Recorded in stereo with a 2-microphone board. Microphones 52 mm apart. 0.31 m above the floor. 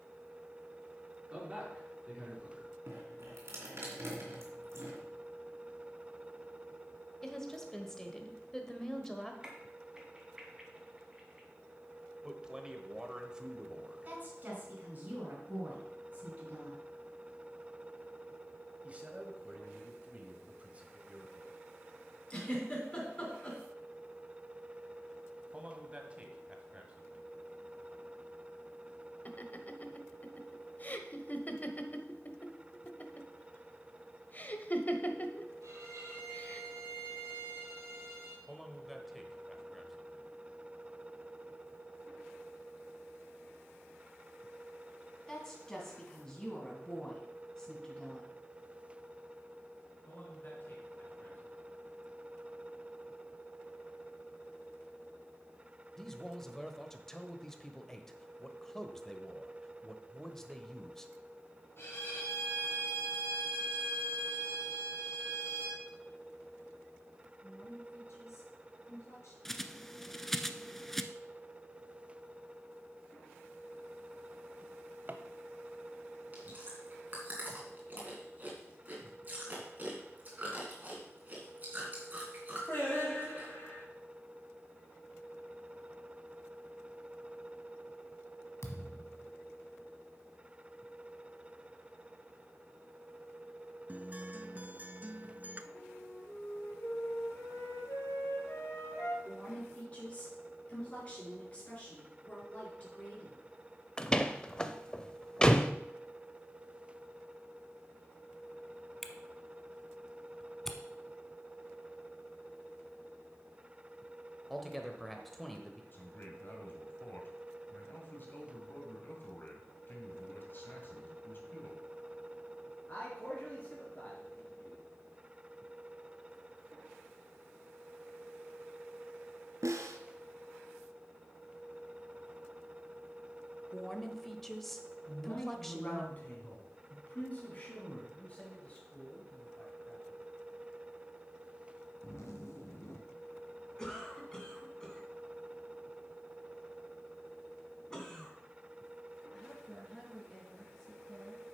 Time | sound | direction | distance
1.3 | a man speaking | 15° right (ahead or behind) | 4.5 m
2.9 | dripping | 55° right (ahead or behind) | 3 m
7.2 | a woman speaking | 10° left (ahead or behind) | 1.3 m
9.4 | a crack | 15° right (ahead or behind) | 2 m
12.2 | a man speaking | 15° right (ahead or behind) | 1.1 m
14.1 | a woman speaking | 35° right (ahead or behind) | 3.5 m
18.8 | a man speaking | 30° right (ahead or behind) | 1.4 m
22.3 | a giggle | 20° left (ahead or behind) | 3.5 m
25.5 | a man speaking | 25° right (ahead or behind) | 1.7 m
29.2 | laughter | 35° left (ahead or behind) | 1.0 m
35.6 | a violin | 70° right (ahead or behind) | 3 m
38.5 | a man speaking | centre (ahead or behind) | 1.1 m
45.3 | a woman speaking | 15° left (ahead or behind) | 2 m
50.1 | a man speaking | 45° left (ahead or behind) | 4 m
56.0 | a man speaking | 10° left (ahead or behind) | 0.9 m
61.8 | a violin | 50° left (ahead or behind) | 3.5 m
67.4 | a woman speaking | 65° left (ahead or behind) | 4 m
69.5 | a bird | 5° left (ahead or behind) | 0.5 m
74.6 | a drawer | 40° right (ahead or behind) | 0.8 m
76.3 | chewing | 35° right (ahead or behind) | 3 m
82.7 | singing | 45° left (ahead or behind) | 6 m
88.6 | a thud | 60° left (ahead or behind) | 1.3 m
93.9 | a guitar | 35° right (ahead or behind) | 0.5 m
95.7 | a flute | 75° left (ahead or behind) | 1.8 m
99.2 | a woman speaking | 25° left (ahead or behind) | 5 m
104.0 | a door slam | 15° left (ahead or behind) | 0.6 m
109.0 | a camera shutter | 5° left (ahead or behind) | 0.9 m
114.5 | a man speaking | centre (ahead or behind) | 0.9 m
115.9 | a man speaking | 45° left (ahead or behind) | 2 m
122.9 | a man speaking | 30° left (ahead or behind) | 5 m
129.6 | a snare drum | 85° right | 1.0 m
133.7 | a woman speaking | 5° left (ahead or behind) | 0.9 m
135.1 | a man speaking | 30° left (ahead or behind) | 3 m
138.1 | a man speaking | 30° left (ahead or behind) | 1.4 m
142.0 | a zipper | 70° left (ahead or behind) | 1.8 m
143.8 | a cough | 15° left (ahead or behind) | 3 m
149.3 | a woman speaking | 5° left (ahead or behind) | 4 m